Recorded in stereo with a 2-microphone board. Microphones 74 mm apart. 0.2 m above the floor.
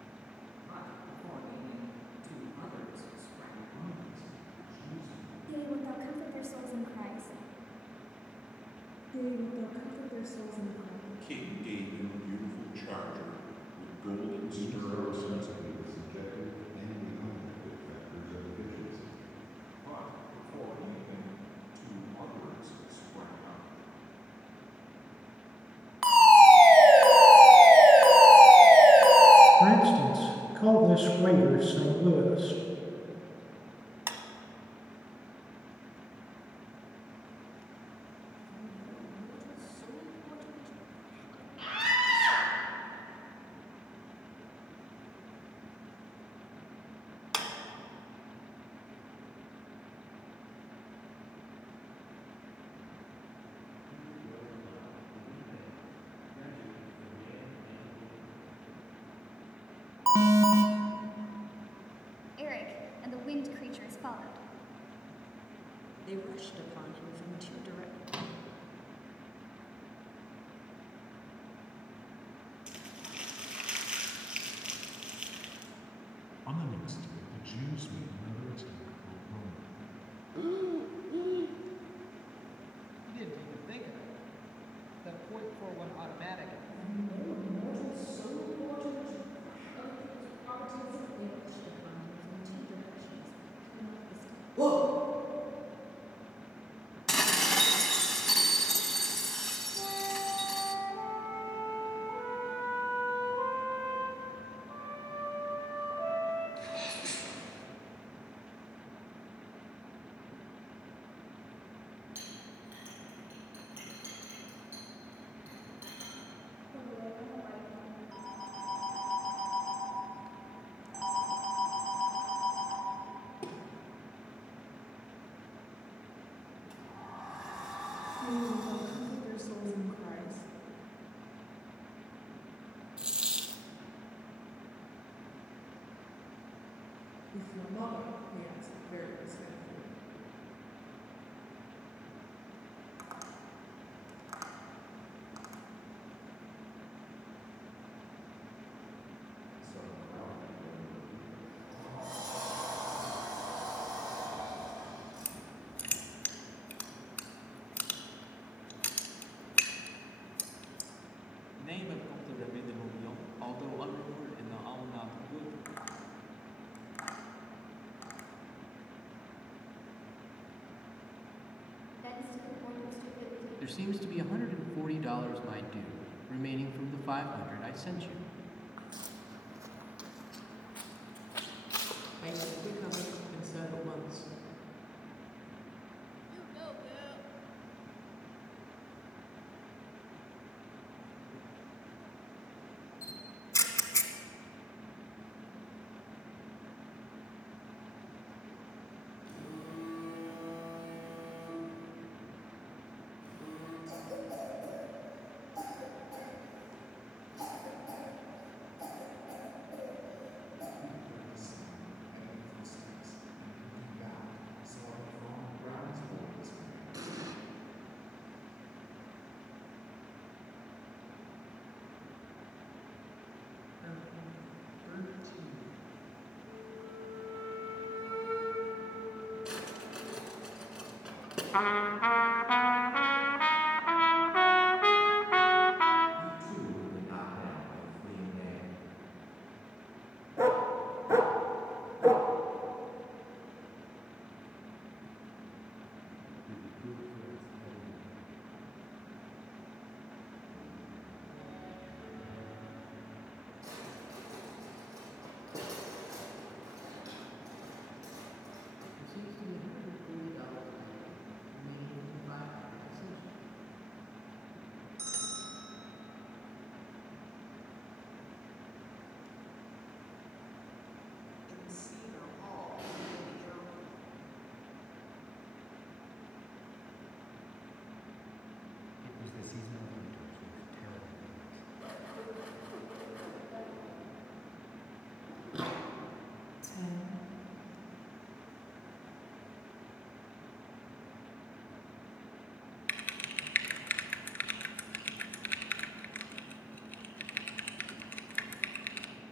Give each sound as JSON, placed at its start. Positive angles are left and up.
{"t": 0.6, "sound": "a man speaking", "side_deg": -40, "distance_m": 2.5}
{"t": 3.7, "sound": "a man speaking", "side_deg": -40, "distance_m": 4.0}
{"t": 5.5, "sound": "a woman speaking", "side_deg": -35, "distance_m": 1.6}
{"t": 9.1, "sound": "a woman speaking", "side_deg": 40, "distance_m": 3.5}
{"t": 11.0, "sound": "a man speaking", "side_deg": 0, "distance_m": 3.5}
{"t": 14.5, "sound": "a man speaking", "side_deg": -35, "distance_m": 2.0}
{"t": 19.8, "sound": "a man speaking", "side_deg": -65, "distance_m": 4.5}
{"t": 26.0, "sound": "a fire alarm", "side_deg": 0, "distance_m": 2.0}
{"t": 29.6, "sound": "a man speaking", "side_deg": -10, "distance_m": 2.5}
{"t": 34.1, "sound": "a clap", "side_deg": -30, "distance_m": 0.8}
{"t": 38.4, "sound": "a woman speaking", "side_deg": 5, "distance_m": 1.7}
{"t": 41.6, "sound": "a scream", "side_deg": -10, "distance_m": 4.5}
{"t": 47.3, "sound": "a clap", "side_deg": 5, "distance_m": 1.4}
{"t": 53.8, "sound": "a man speaking", "side_deg": 10, "distance_m": 4.0}
{"t": 60.1, "sound": "an alarm", "side_deg": -50, "distance_m": 1.0}
{"t": 62.4, "sound": "a woman speaking", "side_deg": -5, "distance_m": 1.1}
{"t": 66.1, "sound": "a woman speaking", "side_deg": 5, "distance_m": 1.3}
{"t": 68.1, "sound": "a microwave", "side_deg": -20, "distance_m": 0.9}
{"t": 72.7, "sound": "crumpling", "side_deg": -15, "distance_m": 1.2}
{"t": 76.5, "sound": "a man speaking", "side_deg": 15, "distance_m": 1.5}
{"t": 80.3, "sound": "breathing", "side_deg": -90, "distance_m": 0.8}
{"t": 83.1, "sound": "a woman speaking", "side_deg": -20, "distance_m": 1.0}
{"t": 86.7, "sound": "a woman speaking", "side_deg": 5, "distance_m": 4.5}
{"t": 91.2, "sound": "a woman speaking", "side_deg": -55, "distance_m": 2.0}
{"t": 94.6, "sound": "a shout", "side_deg": -60, "distance_m": 3.0}
{"t": 97.1, "sound": "dishes clattering", "side_deg": 5, "distance_m": 0.9}
{"t": 99.8, "sound": "a flute", "side_deg": -20, "distance_m": 5.5}
{"t": 106.6, "sound": "a sneeze", "side_deg": 10, "distance_m": 4.0}
{"t": 112.2, "sound": "a clink", "side_deg": -30, "distance_m": 5.5}
{"t": 116.7, "sound": "a woman speaking", "side_deg": -40, "distance_m": 3.5}
{"t": 118.1, "sound": "a phone ringing", "side_deg": 0, "distance_m": 1.9}
{"t": 123.4, "sound": "a thud", "side_deg": 25, "distance_m": 2.0}
{"t": 126.7, "sound": "a sliding door", "side_deg": -10, "distance_m": 1.5}
{"t": 128.2, "sound": "a woman speaking", "side_deg": 20, "distance_m": 1.7}
{"t": 133.0, "sound": "a dropped coin", "side_deg": -10, "distance_m": 0.7}
{"t": 137.3, "sound": "a woman speaking", "side_deg": 35, "distance_m": 4.0}
{"t": 143.0, "sound": "tapping", "side_deg": -55, "distance_m": 1.2}
{"t": 149.6, "sound": "a man speaking", "side_deg": -75, "distance_m": 4.5}
{"t": 151.5, "sound": "a sliding door", "side_deg": -70, "distance_m": 5.0}
{"t": 155.2, "sound": "crushing", "side_deg": 20, "distance_m": 0.9}
{"t": 161.6, "sound": "a man speaking", "side_deg": -10, "distance_m": 1.2}
{"t": 165.7, "sound": "tapping", "side_deg": 25, "distance_m": 1.1}
{"t": 172.0, "sound": "a woman speaking", "side_deg": 30, "distance_m": 1.7}
{"t": 173.6, "sound": "a man speaking", "side_deg": -5, "distance_m": 1.0}
{"t": 178.8, "sound": "footsteps", "side_deg": -85, "distance_m": 1.1}
{"t": 182.2, "sound": "a woman speaking", "side_deg": -10, "distance_m": 1.9}
{"t": 186.3, "sound": "a child speaking", "side_deg": -10, "distance_m": 0.9}
{"t": 193.0, "sound": "a camera shutter", "side_deg": 45, "distance_m": 0.9}
{"t": 199.2, "sound": "a phone buzzing", "side_deg": 15, "distance_m": 4.0}
{"t": 203.9, "sound": "a cough", "side_deg": -60, "distance_m": 4.5}
{"t": 210.8, "sound": "a man speaking", "side_deg": -55, "distance_m": 4.0}
{"t": 216.9, "sound": "an explosion", "side_deg": -60, "distance_m": 1.3}
{"t": 223.8, "sound": "a woman speaking", "side_deg": -45, "distance_m": 2.5}
{"t": 226.5, "sound": "a flute", "side_deg": -70, "distance_m": 3.0}
{"t": 229.4, "sound": "a drawer", "side_deg": -10, "distance_m": 1.6}
{"t": 231.5, "sound": "a trumpet", "side_deg": 20, "distance_m": 0.5}
{"t": 236.2, "sound": "a man speaking", "side_deg": 30, "distance_m": 2.5}
{"t": 240.4, "sound": "a dog barking", "side_deg": -40, "distance_m": 1.3}
{"t": 246.5, "sound": "a man speaking", "side_deg": -10, "distance_m": 3.0}
{"t": 250.5, "sound": "a piano", "side_deg": 0, "distance_m": 1.7}
{"t": 253.6, "sound": "a drawer", "side_deg": -50, "distance_m": 4.5}
{"t": 259.0, "sound": "a man speaking", "side_deg": -55, "distance_m": 2.5}
{"t": 265.0, "sound": "a bell", "side_deg": -40, "distance_m": 1.1}
{"t": 271.5, "sound": "a woman speaking", "side_deg": 10, "distance_m": 2.5}
{"t": 272.8, "sound": "an explosion", "side_deg": -25, "distance_m": 5.0}
{"t": 279.0, "sound": "a man speaking", "side_deg": 25, "distance_m": 1.3}
{"t": 281.8, "sound": "scissors", "side_deg": -15, "distance_m": 1.8}
{"t": 283.5, "sound": "a drawer", "side_deg": -15, "distance_m": 3.0}
{"t": 286.6, "sound": "a woman speaking", "side_deg": 35, "distance_m": 1.3}
{"t": 292.9, "sound": "typing on a keyboard", "side_deg": 25, "distance_m": 0.5}